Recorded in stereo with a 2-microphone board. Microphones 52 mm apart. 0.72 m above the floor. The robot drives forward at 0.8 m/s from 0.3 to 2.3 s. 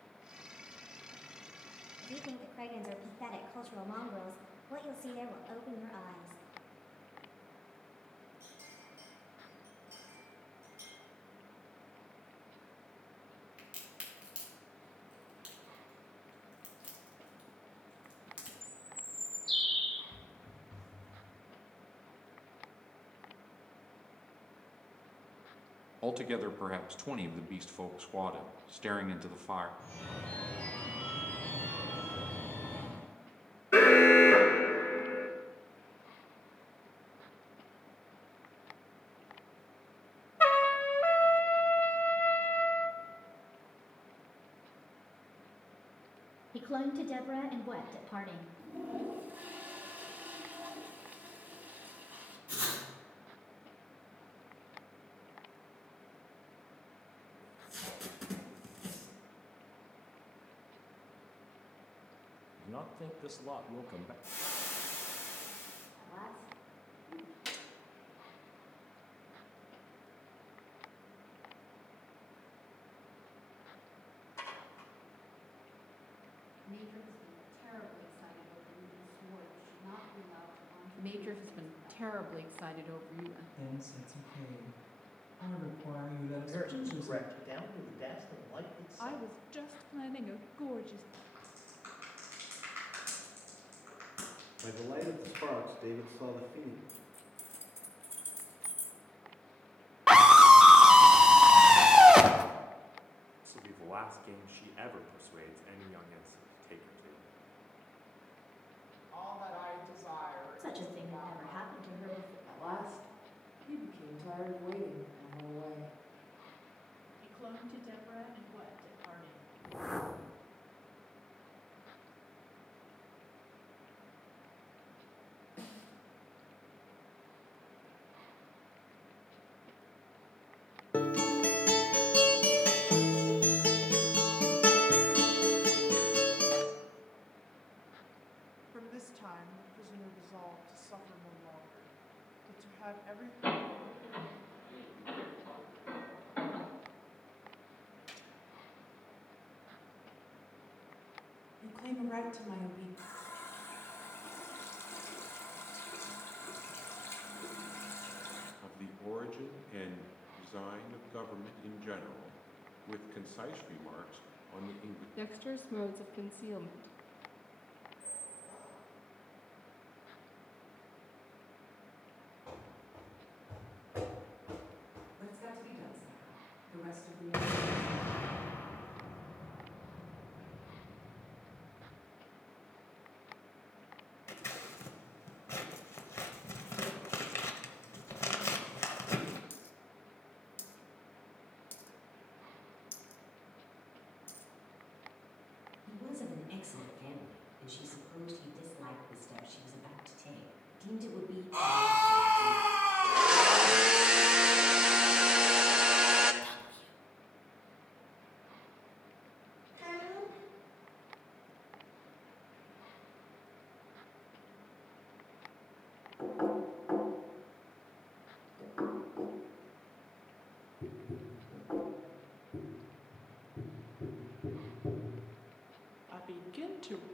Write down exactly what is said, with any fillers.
If you think the Kragans are pathetic cultural mongrels, what you'll see there will open your eyes. Altogether, perhaps twenty of the beast folk squatted, staring into the fire. He clung to Deborah and wept at parting. Do not think this lot will come back. What? Matrix has been terribly excited over you. Yes, that's okay. I require you that it's correct down to the dazzling light itself. I was just planning a gorgeous. By the light of the sparks, David saw the phoenix. This will be the last game she ever persuades any young ensign to take her to. All that I desire. Such a thing had never happened to her. At last, he became tired of waiting and went away. He clung to Deborah and wept at parting. Everything. You claim a right to my obedience. Of the origin and design of government in general, with concise remarks on the English. Dexterous modes of concealment. Excellent family, and she supposed he disliked the step she was about to take, deemed it would be begin to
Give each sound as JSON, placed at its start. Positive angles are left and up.
{"t": 2.0, "sound": "a woman speaking", "side_deg": 20, "distance_m": 0.8}
{"t": 8.4, "sound": "a clink", "side_deg": -60, "distance_m": 4.0}
{"t": 13.6, "sound": "a crack", "side_deg": -20, "distance_m": 2.0}
{"t": 18.6, "sound": "a bird", "side_deg": 10, "distance_m": 0.6}
{"t": 20.1, "sound": "footsteps", "side_deg": -5, "distance_m": 4.5}
{"t": 26.0, "sound": "a man speaking", "side_deg": -15, "distance_m": 0.6}
{"t": 29.8, "sound": "a phone ringing", "side_deg": 35, "distance_m": 1.8}
{"t": 33.7, "sound": "an alarm", "side_deg": 60, "distance_m": 1.4}
{"t": 40.4, "sound": "a trumpet", "side_deg": 40, "distance_m": 0.6}
{"t": 46.5, "sound": "a woman speaking", "side_deg": 20, "distance_m": 0.9}
{"t": 48.6, "sound": "a toilet flushing", "side_deg": -40, "distance_m": 1.0}
{"t": 52.5, "sound": "writing", "side_deg": -30, "distance_m": 4.5}
{"t": 57.4, "sound": "tape being pulled", "side_deg": 0, "distance_m": 1.7}
{"t": 62.6, "sound": "a man speaking", "side_deg": 5, "distance_m": 0.5}
{"t": 64.2, "sound": "frying", "side_deg": 65, "distance_m": 1.5}
{"t": 66.0, "sound": "a woman speaking", "side_deg": 35, "distance_m": 2.0}
{"t": 67.5, "sound": "a gunshot", "side_deg": 0, "distance_m": 1.0}
{"t": 74.4, "sound": "dishes clattering", "side_deg": 75, "distance_m": 1.9}
{"t": 76.6, "sound": "a woman speaking", "side_deg": -50, "distance_m": 4.5}
{"t": 81.0, "sound": "a woman speaking", "side_deg": -30, "distance_m": 0.7}
{"t": 83.6, "sound": "a woman speaking", "side_deg": 70, "distance_m": 2.5}
{"t": 86.3, "sound": "a man speaking", "side_deg": 60, "distance_m": 2.0}
{"t": 89.0, "sound": "a woman speaking", "side_deg": 20, "distance_m": 0.5}
{"t": 91.1, "sound": "a crack", "side_deg": -45, "distance_m": 4.0}
{"t": 94.6, "sound": "a man speaking", "side_deg": -55, "distance_m": 1.4}
{"t": 96.9, "sound": "keys jangling", "side_deg": 55, "distance_m": 1.6}
{"t": 100.1, "sound": "a scream", "side_deg": -15, "distance_m": 0.8}
{"t": 103.5, "sound": "a man speaking", "side_deg": -50, "distance_m": 0.8}
{"t": 109.1, "sound": "a woman speaking", "side_deg": 55, "distance_m": 2.5}
{"t": 110.6, "sound": "a woman speaking", "side_deg": -10, "distance_m": 1.8}
{"t": 112.5, "sound": "a woman speaking", "side_deg": -10, "distance_m": 4.0}
{"t": 117.2, "sound": "a woman speaking", "side_deg": -25, "distance_m": 1.6}
{"t": 119.6, "sound": "a whoosh", "side_deg": 5, "distance_m": 0.5}
{"t": 125.6, "sound": "a snare drum", "side_deg": 40, "distance_m": 2.0}
{"t": 130.9, "sound": "a guitar", "side_deg": 35, "distance_m": 0.6}
{"t": 138.7, "sound": "a woman speaking", "side_deg": -5, "distance_m": 0.9}
{"t": 143.4, "sound": "a door slam", "side_deg": 40, "distance_m": 2.5}
{"t": 148.1, "sound": "a gunshot", "side_deg": 0, "distance_m": 1.0}
{"t": 151.6, "sound": "a woman speaking", "side_deg": 40, "distance_m": 1.8}
{"t": 153.0, "sound": "a running tap", "side_deg": 55, "distance_m": 0.7}
{"t": 158.6, "sound": "a man speaking", "side_deg": 25, "distance_m": 0.8}
{"t": 165.2, "sound": "a woman speaking", "side_deg": 40, "distance_m": 0.6}
{"t": 168.0, "sound": "a squeak", "side_deg": -45, "distance_m": 4.5}
{"t": 172.5, "sound": "running footsteps", "side_deg": -15, "distance_m": 3.5}
{"t": 175.2, "sound": "a woman speaking", "side_deg": -40, "distance_m": 3.5}
{"t": 177.3, "sound": "an explosion", "side_deg": 55, "distance_m": 1.0}
{"t": 184.3, "sound": "scissors", "side_deg": 65, "distance_m": 0.8}
{"t": 189.5, "sound": "a dropped coin", "side_deg": 45, "distance_m": 0.6}
{"t": 195.9, "sound": "a woman speaking", "side_deg": -15, "distance_m": 4.0}
{"t": 201.5, "sound": "a scream", "side_deg": -45, "distance_m": 2.5}
{"t": 203.0, "sound": "a blender", "side_deg": -15, "distance_m": 0.7}
{"t": 206.4, "sound": "whispering", "side_deg": 30, "distance_m": 0.8}
{"t": 209.7, "sound": "a child speaking", "side_deg": -45, "distance_m": 2.5}
{"t": 216.2, "sound": "knocking", "side_deg": 25, "distance_m": 1.8}
{"t": 220.8, "sound": "tapping", "side_deg": 65, "distance_m": 0.8}
{"t": 226.1, "sound": "a woman speaking", "side_deg": 0, "distance_m": 0.9}